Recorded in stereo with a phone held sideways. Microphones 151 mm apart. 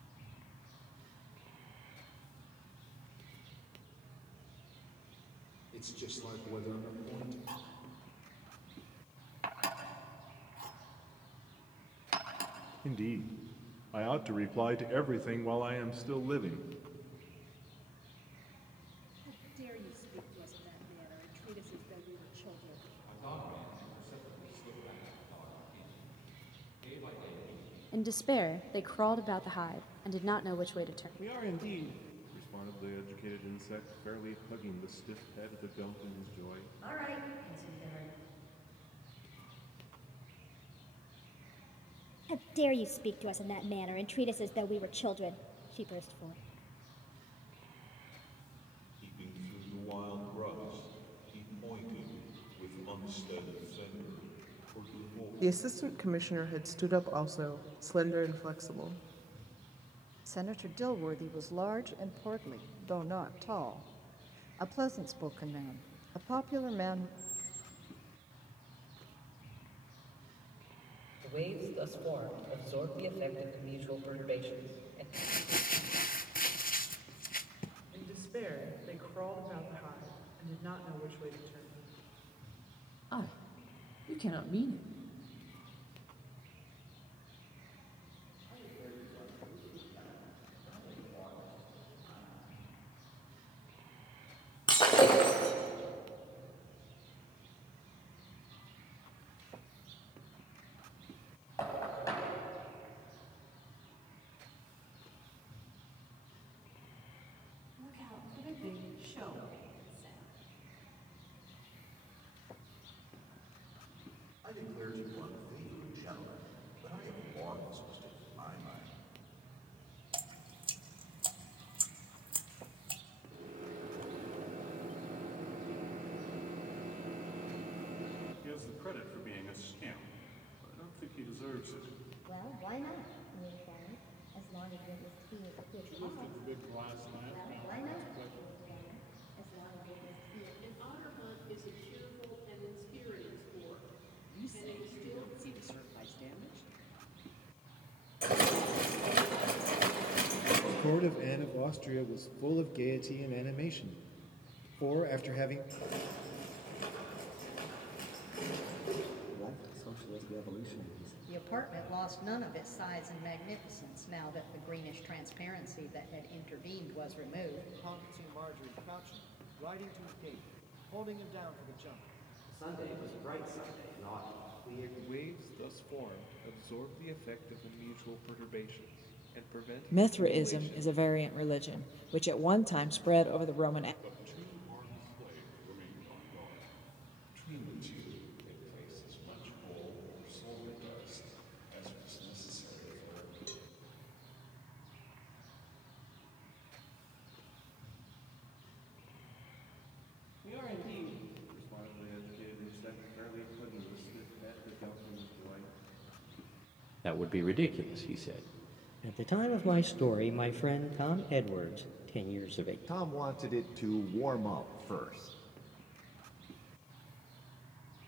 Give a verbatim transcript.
It's just like weather on a point. Indeed, I ought to reply to everything while I am still living. How dare you speak to us in that manner and treat us as though we were children? A God-man imperceptibly slipped back to thought. Day by day. In despair, they crawled about the hive and did not know which way to turn. We are indeed, responded the educated insect, fairly hugging the stiff head of the goat in his joy. All right, answered Henry. How dare you speak to us in that manner and treat us as though we were children, she burst forth. Peeping through the wild grass, he pointed with unsteady finger toward the wall. The assistant commissioner had stood up also, slender and flexible. Senator Dilworthy was large and portly, though not tall. A pleasant-spoken man, a popular man. The waves thus formed absorbed the effect of the mutual perturbations. In despair, they crawled about the hive and did not know which way to turn. Ah, you cannot mean it. I declare to one thing, gentlemen, but I have long suspected in my mind. He has the credit for being a scamp, but I don't think he deserves it. Well, why not? He inquired, as long as it was he with a good She looked at the big glass lamp. Well, why not? As long as it was he. An honor hunt is a cheerful and inspiriting sport. You say you don't see the surprise damage? The court of Anne of Austria was full of gaiety and animation. For, after having... Like socialist revolutionaries. The apartment lost none of its size and magnificence now that the greenish transparency that had intervened was removed. Honk to Marjorie crouching, riding to his gate, holding him down for the jump. Sunday was a bright Sunday, not clear. The waves thus formed absorb the effect of the mutual perturbations and prevent... Mithraism is a variant religion, which at one time spread over the Roman... But two armed slaves remained on guard. Between the two, they placed as much gold or silver dust as was necessary for it. We are indeed, responded the educated insect, fairly hugging the stiff head of the goat in his joy. That would be ridiculous, he said. At the time of my story, my friend Tom Edwards, ten years of age. Tom wanted it to warm up first.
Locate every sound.
5.7 s a man speaking: 40° left (ahead or behind), 4 m
7.5 s cutlery clinking: 75° right (ahead or behind), 2.5 m
12.8 s a man speaking: 5° right (ahead or behind), 1.0 m
19.2 s a woman speaking: 85° right, 2.5 m
23.1 s a man speaking: 80° left, 8 m
27.9 s a woman speaking: 25° left (ahead or behind), 0.5 m
31.2 s a man speaking: 70° left (ahead or behind), 1.2 m
36.8 s a woman speaking: 15° left (ahead or behind), 6.5 m
42.3 s a woman speaking: 45° left (ahead or behind), 0.5 m
49.0 s a man speaking: 55° left (ahead or behind), 5 m
55.4 s a woman speaking: 20° right (ahead or behind), 0.9 m
60.3 s a woman speaking: 20° right (ahead or behind), 0.6 m
67.2 s a squeak: 65° right (ahead or behind), 1.0 m
71.2 s a man speaking: 60° right (ahead or behind), 4.5 m
75.1 s crumpling: 70° left (ahead or behind), 0.6 m
77.9 s a woman speaking: 10° right (ahead or behind), 3.5 m
83.1 s a woman speaking: 30° left (ahead or behind), 1.3 m
88.5 s a man speaking: 25° left (ahead or behind), 8 m
94.7 s breaking glass: 30° left (ahead or behind), 4 m
101.6 s knocking: 20° left (ahead or behind), 7.5 m
107.8 s a woman speaking: 5° right (ahead or behind), 9 m
114.4 s a man speaking: 20° right (ahead or behind), 7 m
120.1 s dripping: 35° right (ahead or behind), 0.9 m
123.3 s a microwave: 60° right (ahead or behind), 2 m
128.4 s a man speaking: 15° left (ahead or behind), 3.5 m
132.3 s a woman speaking: 40° left (ahead or behind), 1.7 m
135.8 s a man speaking: 75° right (ahead or behind), 3 m
137.3 s a woman speaking: 70° left (ahead or behind), 2.5 m
140.6 s a woman speaking: 60° left (ahead or behind), 3.5 m
144.3 s a woman speaking: 80° left, 3 m
148.2 s a rattle: 75° right (ahead or behind), 3.5 m
150.7 s a man speaking: 70° left (ahead or behind), 1.0 m
155.7 s a rattle: 70° left (ahead or behind), 6 m
159.3 s a man speaking: 35° left (ahead or behind), 3 m
161.3 s a woman speaking: 85° left, 1.9 m
167.8 s a man speaking: 40° right (ahead or behind), 1.5 m
172.5 s a man speaking: 25° left (ahead or behind), 4.5 m
175.0 s a man speaking: 65° left (ahead or behind), 1.3 m
179.9 s a woman speaking: 45° left (ahead or behind), 0.5 m
184.0 s a man speaking: 65° right (ahead or behind), 3.5 m
187.3 s a man speaking: 80° left, 8.5 m
193.5 s a cowbell: 15° left (ahead or behind), 1.3 m
200.4 s a man speaking: 80° left, 2.5 m
207.0 s a man speaking: centre (ahead or behind), 0.8 m
209.0 s a man speaking: 50° left (ahead or behind), 1.0 m
212.9 s a man speaking: 20° left (ahead or behind), 0.8 m